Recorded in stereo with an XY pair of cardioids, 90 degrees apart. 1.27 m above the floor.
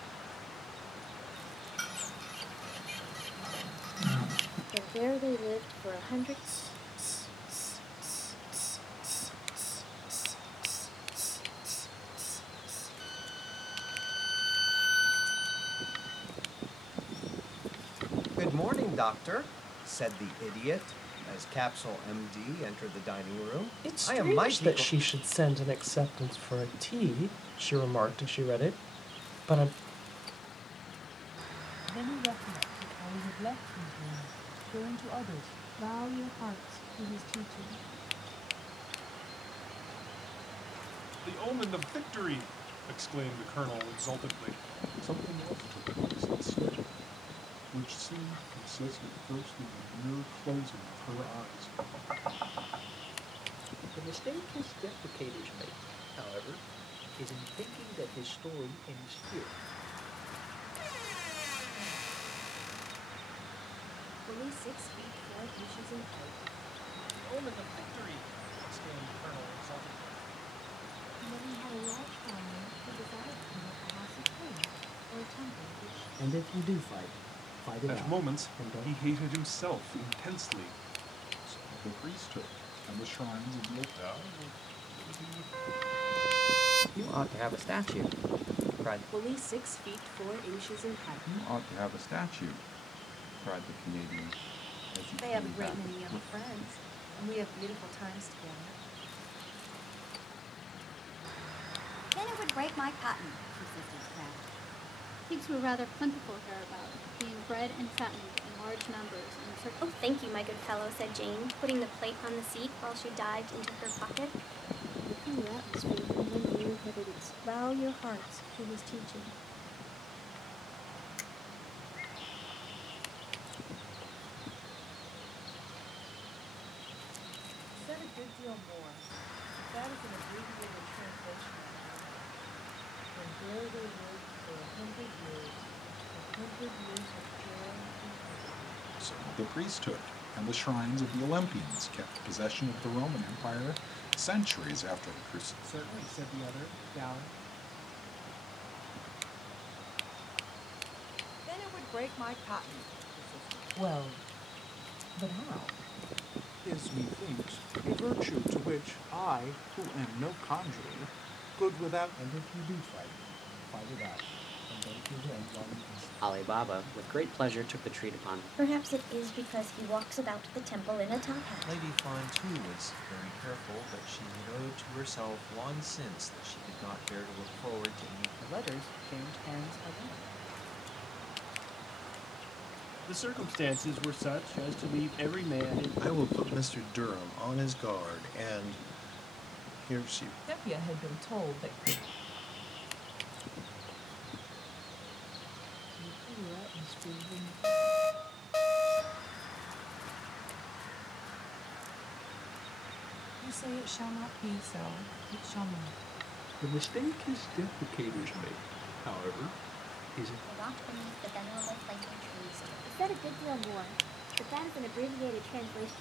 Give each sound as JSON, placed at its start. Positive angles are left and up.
{"t": 1.8, "sound": "a bird", "azimuth_deg": -10, "distance_m": 0.8}
{"t": 4.7, "sound": "a woman speaking", "azimuth_deg": 10, "distance_m": 0.5}
{"t": 6.5, "sound": "a hiss", "azimuth_deg": -10, "distance_m": 0.8}
{"t": 13.0, "sound": "a violin", "azimuth_deg": -5, "distance_m": 0.9}
{"t": 18.4, "sound": "a man speaking", "azimuth_deg": -10, "distance_m": 0.8}
{"t": 23.8, "sound": "a woman speaking", "azimuth_deg": -10, "distance_m": 0.7}
{"t": 31.9, "sound": "a woman speaking", "azimuth_deg": -10, "distance_m": 0.8}
{"t": 35.8, "sound": "a woman speaking", "azimuth_deg": -10, "distance_m": 0.9}
{"t": 41.2, "sound": "a man speaking", "azimuth_deg": -35, "distance_m": 0.7}
{"t": 45.0, "sound": "a man speaking", "azimuth_deg": -50, "distance_m": 0.7}
{"t": 51.8, "sound": "knocking", "azimuth_deg": -55, "distance_m": 0.7}
{"t": 54.0, "sound": "a man speaking", "azimuth_deg": -15, "distance_m": 0.7}
{"t": 60.7, "sound": "a squeak", "azimuth_deg": 45, "distance_m": 0.5}
{"t": 64.3, "sound": "a woman speaking", "azimuth_deg": -70, "distance_m": 0.7}
{"t": 67.1, "sound": "a man speaking", "azimuth_deg": -50, "distance_m": 0.7}
{"t": 71.2, "sound": "a woman speaking", "azimuth_deg": 5, "distance_m": 0.8}
{"t": 76.2, "sound": "a man speaking", "azimuth_deg": 5, "distance_m": 0.8}
{"t": 77.9, "sound": "a man speaking", "azimuth_deg": -55, "distance_m": 0.7}
{"t": 81.5, "sound": "a man speaking", "azimuth_deg": 40, "distance_m": 0.6}
{"t": 84.0, "sound": "a man speaking", "azimuth_deg": -5, "distance_m": 0.8}
{"t": 85.5, "sound": "a trumpet", "azimuth_deg": -55, "distance_m": 0.6}
{"t": 87.0, "sound": "a man speaking", "azimuth_deg": -10, "distance_m": 0.7}
{"t": 89.1, "sound": "a woman speaking", "azimuth_deg": -35, "distance_m": 0.5}
{"t": 91.3, "sound": "a man speaking", "azimuth_deg": 55, "distance_m": 0.6}
{"t": 95.2, "sound": "a woman speaking", "azimuth_deg": -25, "distance_m": 0.7}
{"t": 102.2, "sound": "a woman speaking", "azimuth_deg": 10, "distance_m": 0.7}
{"t": 105.3, "sound": "a woman speaking", "azimuth_deg": 0, "distance_m": 0.5}
{"t": 109.8, "sound": "a woman speaking", "azimuth_deg": -25, "distance_m": 0.7}
{"t": 115.0, "sound": "a woman speaking", "azimuth_deg": -30, "distance_m": 0.5}
{"t": 117.4, "sound": "a woman speaking", "azimuth_deg": 45, "distance_m": 0.6}
{"t": 121.2, "sound": "a finger snap", "azimuth_deg": 70, "distance_m": 0.5}
{"t": 127.7, "sound": "a woman speaking", "azimuth_deg": -60, "distance_m": 0.7}
{"t": 133.2, "sound": "a woman speaking", "azimuth_deg": 35, "distance_m": 0.5}
{"t": 139.0, "sound": "a man speaking", "azimuth_deg": 35, "distance_m": 0.6}
{"t": 145.6, "sound": "a man speaking", "azimuth_deg": -55, "distance_m": 0.7}
{"t": 151.5, "sound": "a woman speaking", "azimuth_deg": 30, "distance_m": 0.5}
{"t": 153.8, "sound": "a woman speaking", "azimuth_deg": -5, "distance_m": 0.8}
{"t": 156.7, "sound": "a woman speaking", "azimuth_deg": -5, "distance_m": 0.5}
{"t": 162.2, "sound": "a man speaking", "azimuth_deg": -5, "distance_m": 0.8}
{"t": 166.2, "sound": "a man speaking", "azimuth_deg": -45, "distance_m": 0.5}
{"t": 168.6, "sound": "a woman speaking", "azimuth_deg": -40, "distance_m": 0.7}
{"t": 171.7, "sound": "a man speaking", "azimuth_deg": 0, "distance_m": 0.8}
{"t": 178.4, "sound": "a man speaking", "azimuth_deg": 25, "distance_m": 0.6}
{"t": 183.1, "sound": "a man speaking", "azimuth_deg": 15, "distance_m": 0.7}
{"t": 186.0, "sound": "a man speaking", "azimuth_deg": 15, "distance_m": 0.6}
{"t": 190.5, "sound": "a woman speaking", "azimuth_deg": -10, "distance_m": 0.8}
{"t": 191.9, "sound": "a clunk", "azimuth_deg": 70, "distance_m": 0.6}
{"t": 196.0, "sound": "a woman speaking", "azimuth_deg": -10, "distance_m": 0.7}
{"t": 197.6, "sound": "an alarm", "azimuth_deg": 20, "distance_m": 0.6}
{"t": 203.4, "sound": "a woman speaking", "azimuth_deg": 0, "distance_m": 0.8}
{"t": 206.6, "sound": "a man speaking", "azimuth_deg": 10, "distance_m": 0.8}
{"t": 210.5, "sound": "a woman speaking", "azimuth_deg": -40, "distance_m": 0.7}
{"t": 212.8, "sound": "a woman speaking", "azimuth_deg": -65, "distance_m": 0.5}